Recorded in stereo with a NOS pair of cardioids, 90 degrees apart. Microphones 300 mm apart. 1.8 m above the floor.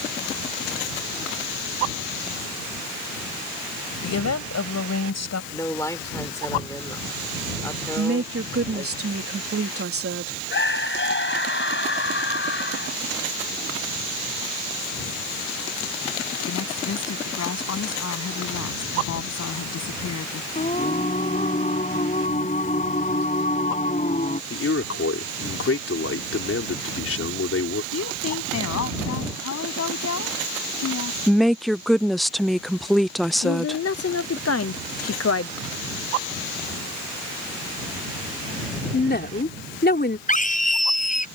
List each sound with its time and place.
4.0 s a woman speaking: 60° left
5.5 s a man speaking: 10° left
8.0 s a woman speaking: 50° right
10.5 s a scream: 40° left
16.5 s a woman speaking: 60° left
20.6 s singing: 25° left
24.5 s a man speaking: 50° left
27.9 s a woman speaking: 55° left
31.3 s a woman speaking: straight ahead
33.4 s a woman speaking: 50° left
38.9 s a woman speaking: 35° left
40.3 s a scream: 25° left